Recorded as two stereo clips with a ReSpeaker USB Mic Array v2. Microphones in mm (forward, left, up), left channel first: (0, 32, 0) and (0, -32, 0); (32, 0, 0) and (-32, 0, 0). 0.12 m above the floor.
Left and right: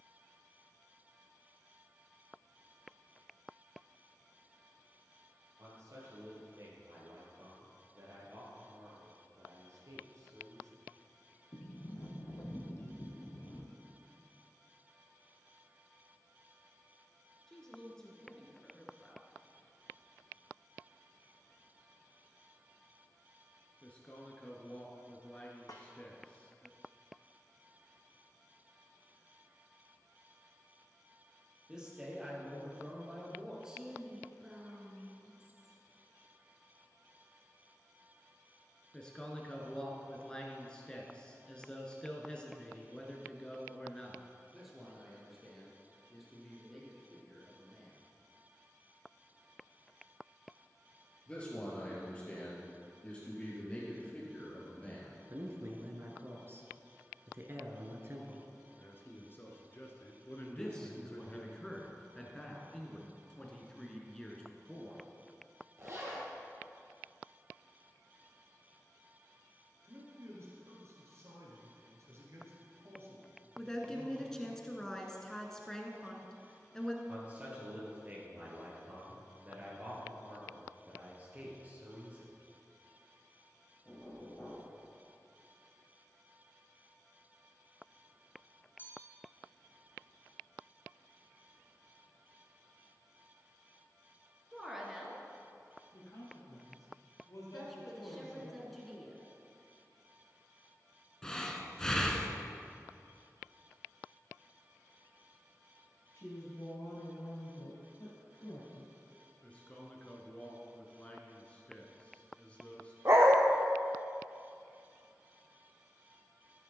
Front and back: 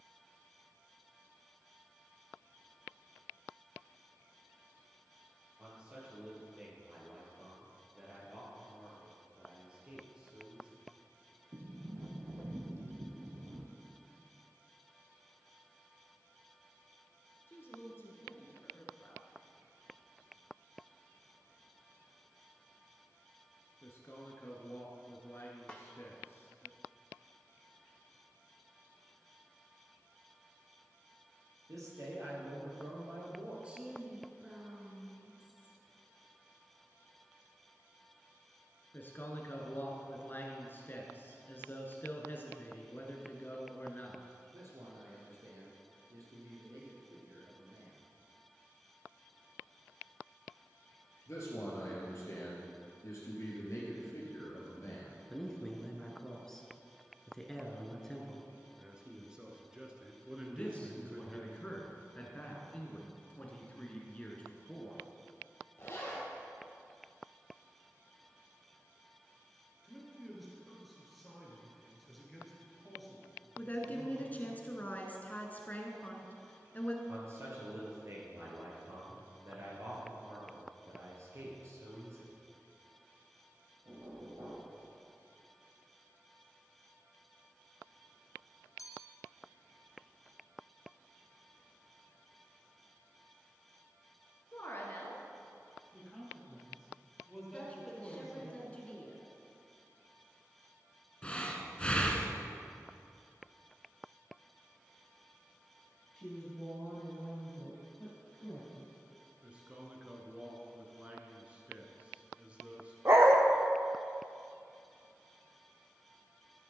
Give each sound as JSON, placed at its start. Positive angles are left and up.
{"t": 5.6, "sound": "a man speaking", "azimuth_deg": -110, "distance_m": 3.5}
{"t": 11.5, "sound": "a sliding door", "azimuth_deg": 135, "distance_m": 1.6}
{"t": 17.5, "sound": "a woman speaking", "azimuth_deg": 15, "distance_m": 1.9}
{"t": 23.8, "sound": "a man speaking", "azimuth_deg": 25, "distance_m": 1.4}
{"t": 25.7, "sound": "a snare drum", "azimuth_deg": 75, "distance_m": 1.7}
{"t": 31.7, "sound": "a man speaking", "azimuth_deg": -165, "distance_m": 3.5}
{"t": 33.6, "sound": "a woman speaking", "azimuth_deg": -150, "distance_m": 1.2}
{"t": 38.9, "sound": "a man speaking", "azimuth_deg": 20, "distance_m": 1.3}
{"t": 44.5, "sound": "a man speaking", "azimuth_deg": -175, "distance_m": 3.5}
{"t": 51.3, "sound": "a man speaking", "azimuth_deg": 20, "distance_m": 3.0}
{"t": 55.3, "sound": "a man speaking", "azimuth_deg": -80, "distance_m": 1.5}
{"t": 58.8, "sound": "a man speaking", "azimuth_deg": 115, "distance_m": 1.4}
{"t": 60.5, "sound": "a man speaking", "azimuth_deg": 25, "distance_m": 1.5}
{"t": 65.8, "sound": "a zipper", "azimuth_deg": -45, "distance_m": 3.0}
{"t": 69.8, "sound": "a man speaking", "azimuth_deg": -90, "distance_m": 2.5}
{"t": 73.6, "sound": "a woman speaking", "azimuth_deg": 15, "distance_m": 1.2}
{"t": 77.1, "sound": "a man speaking", "azimuth_deg": -150, "distance_m": 3.0}
{"t": 83.8, "sound": "knocking", "azimuth_deg": 160, "distance_m": 3.0}
{"t": 88.8, "sound": "a bell", "azimuth_deg": 30, "distance_m": 0.9}
{"t": 94.5, "sound": "a woman speaking", "azimuth_deg": -10, "distance_m": 2.0}
{"t": 95.9, "sound": "a man speaking", "azimuth_deg": 90, "distance_m": 3.0}
{"t": 97.5, "sound": "a woman speaking", "azimuth_deg": -5, "distance_m": 1.6}
{"t": 101.2, "sound": "breathing", "azimuth_deg": 25, "distance_m": 0.9}
{"t": 106.1, "sound": "a woman speaking", "azimuth_deg": 55, "distance_m": 4.0}
{"t": 109.4, "sound": "a man speaking", "azimuth_deg": 135, "distance_m": 1.7}
{"t": 113.0, "sound": "a dog barking", "azimuth_deg": -135, "distance_m": 1.5}